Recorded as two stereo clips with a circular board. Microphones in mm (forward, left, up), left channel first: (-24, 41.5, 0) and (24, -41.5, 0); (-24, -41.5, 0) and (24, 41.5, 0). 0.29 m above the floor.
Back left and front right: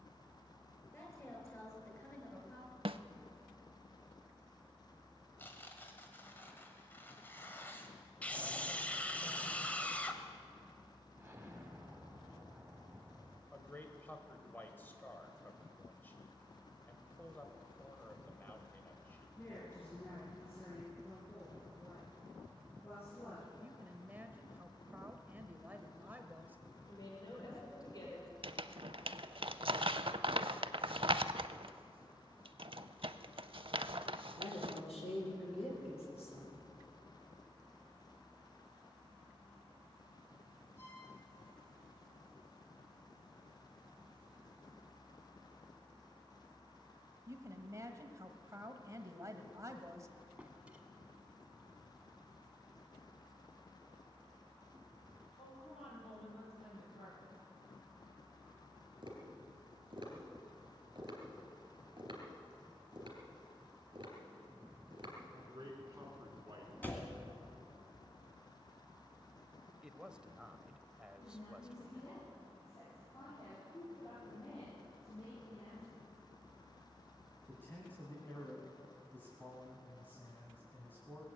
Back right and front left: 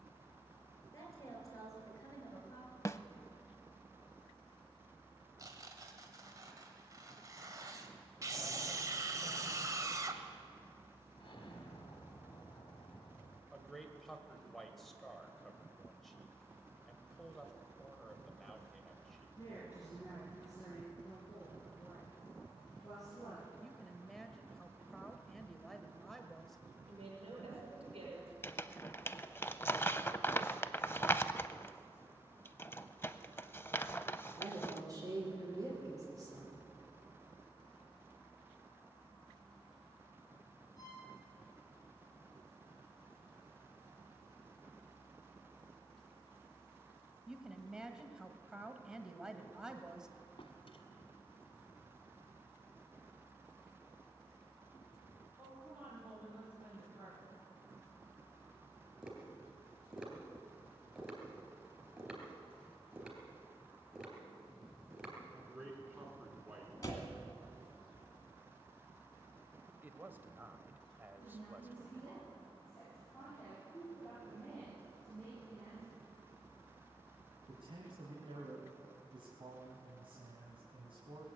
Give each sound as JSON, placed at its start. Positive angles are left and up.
{"t": 0.9, "sound": "a woman speaking", "azimuth_deg": 180, "distance_m": 5.5}
{"t": 2.9, "sound": "a snare drum", "azimuth_deg": -65, "distance_m": 0.5}
{"t": 5.4, "sound": "tearing paper", "azimuth_deg": 65, "distance_m": 1.8}
{"t": 8.2, "sound": "a scream", "azimuth_deg": 55, "distance_m": 1.3}
{"t": 11.2, "sound": "an explosion", "azimuth_deg": -125, "distance_m": 1.7}
{"t": 13.5, "sound": "a man speaking", "azimuth_deg": 155, "distance_m": 1.6}
{"t": 19.4, "sound": "a woman speaking", "azimuth_deg": -175, "distance_m": 6.5}
{"t": 23.6, "sound": "a woman speaking", "azimuth_deg": -35, "distance_m": 1.2}
{"t": 26.9, "sound": "a woman speaking", "azimuth_deg": 70, "distance_m": 6.5}
{"t": 28.4, "sound": "crumpling", "azimuth_deg": -55, "distance_m": 0.5}
{"t": 34.4, "sound": "a woman speaking", "azimuth_deg": 115, "distance_m": 6.0}
{"t": 40.8, "sound": "a violin", "azimuth_deg": 180, "distance_m": 7.0}
{"t": 47.3, "sound": "a woman speaking", "azimuth_deg": -20, "distance_m": 1.4}
{"t": 50.4, "sound": "a drawer", "azimuth_deg": -140, "distance_m": 1.3}
{"t": 55.4, "sound": "a woman speaking", "azimuth_deg": 135, "distance_m": 7.5}
{"t": 59.0, "sound": "tapping", "azimuth_deg": -20, "distance_m": 3.0}
{"t": 65.3, "sound": "a man speaking", "azimuth_deg": -5, "distance_m": 3.5}
{"t": 66.8, "sound": "a door slam", "azimuth_deg": -170, "distance_m": 2.0}
{"t": 69.8, "sound": "a man speaking", "azimuth_deg": 15, "distance_m": 1.0}
{"t": 71.2, "sound": "a woman speaking", "azimuth_deg": 170, "distance_m": 7.5}
{"t": 77.5, "sound": "a man speaking", "azimuth_deg": 55, "distance_m": 2.0}